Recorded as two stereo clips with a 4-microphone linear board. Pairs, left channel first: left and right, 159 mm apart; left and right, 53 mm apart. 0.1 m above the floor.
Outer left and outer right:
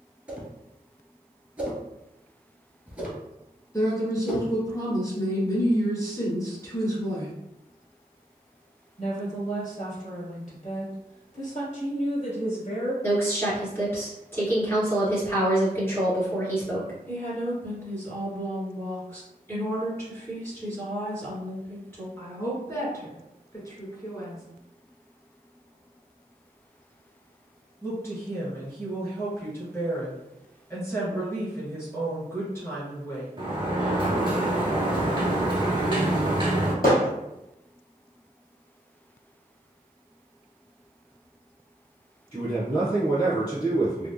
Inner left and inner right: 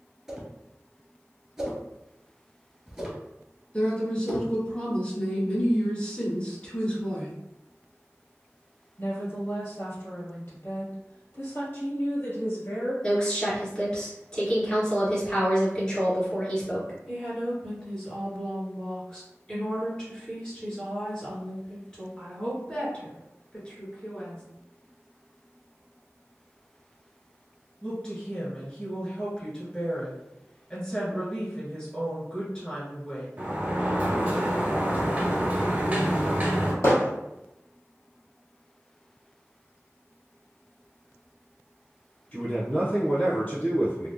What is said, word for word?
They are the result of a promise made many years since to his wife. Nevertheless, after I went to bed, the Sachi knew that his very... Noakes shut his lips, taking counsel of his powers of control before he spoke. He had opened his oblong locks in order to feast his eyes on the pictorial. I hope better, Petruchio answered. Look to him, and he will help you to bear it, and send relief in his own good time and way. You would have nothing whatever to do with me.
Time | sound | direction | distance
0.3 | a whoosh | 10° right (ahead or behind) | 1.1 m
3.7 | a woman speaking | 20° left (ahead or behind) | 1.1 m
9.0 | a woman speaking | 55° left (ahead or behind) | 1.8 m
11.7 | a woman speaking | 50° left (ahead or behind) | 1.6 m
13.0 | a woman speaking | 15° left (ahead or behind) | 1.5 m
17.1 | a woman speaking | 15° left (ahead or behind) | 1.6 m
22.2 | a woman speaking | 20° left (ahead or behind) | 1.1 m
27.8 | a woman speaking | 15° left (ahead or behind) | 1.1 m
33.4 | a sliding door | 35° right (ahead or behind) | 0.9 m
36.8 | hammering | 60° left (ahead or behind) | 1.3 m
42.3 | a man speaking | 40° left (ahead or behind) | 1.6 m